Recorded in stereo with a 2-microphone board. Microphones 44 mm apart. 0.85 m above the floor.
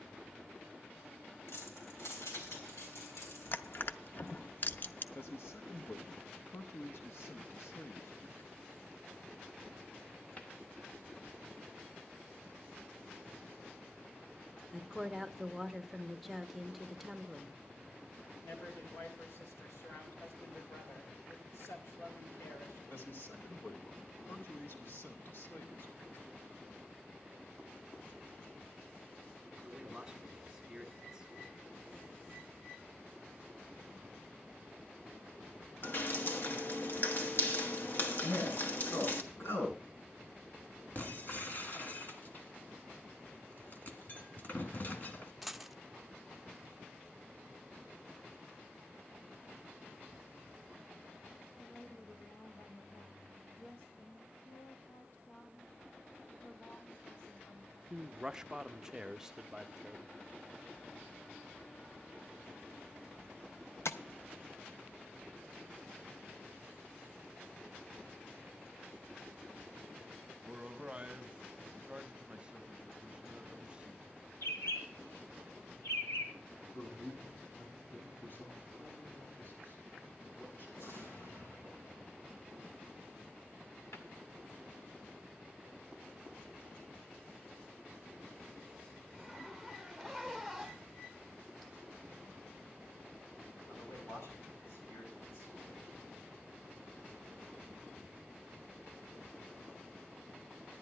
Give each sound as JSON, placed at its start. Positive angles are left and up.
{"t": 1.5, "sound": "keys jangling", "side_deg": 75, "distance_m": 3.5}
{"t": 3.5, "sound": "crushing", "side_deg": 50, "distance_m": 0.5}
{"t": 5.2, "sound": "a man speaking", "side_deg": 60, "distance_m": 0.8}
{"t": 10.4, "sound": "a cupboard door", "side_deg": 30, "distance_m": 0.9}
{"t": 14.7, "sound": "a woman speaking", "side_deg": -5, "distance_m": 1.0}
{"t": 18.4, "sound": "a man speaking", "side_deg": 70, "distance_m": 3.0}
{"t": 22.9, "sound": "a man speaking", "side_deg": 60, "distance_m": 2.0}
{"t": 29.6, "sound": "a man speaking", "side_deg": -20, "distance_m": 1.7}
{"t": 35.8, "sound": "dripping", "side_deg": 50, "distance_m": 1.3}
{"t": 38.2, "sound": "a man speaking", "side_deg": 75, "distance_m": 9.5}
{"t": 41.0, "sound": "breaking glass", "side_deg": 45, "distance_m": 1.7}
{"t": 45.4, "sound": "a dropped coin", "side_deg": -5, "distance_m": 0.5}
{"t": 51.6, "sound": "a woman speaking", "side_deg": 65, "distance_m": 1.6}
{"t": 57.9, "sound": "a man speaking", "side_deg": -15, "distance_m": 0.6}
{"t": 63.9, "sound": "tapping", "side_deg": 75, "distance_m": 0.8}
{"t": 70.4, "sound": "a man speaking", "side_deg": -25, "distance_m": 1.0}
{"t": 74.4, "sound": "a bird", "side_deg": 80, "distance_m": 2.0}
{"t": 76.7, "sound": "a man speaking", "side_deg": 55, "distance_m": 6.5}
{"t": 80.8, "sound": "an explosion", "side_deg": 80, "distance_m": 8.0}
{"t": 83.9, "sound": "a cupboard door", "side_deg": 80, "distance_m": 1.6}
{"t": 89.1, "sound": "a zipper", "side_deg": 10, "distance_m": 1.9}
{"t": 93.7, "sound": "a man speaking", "side_deg": 75, "distance_m": 6.0}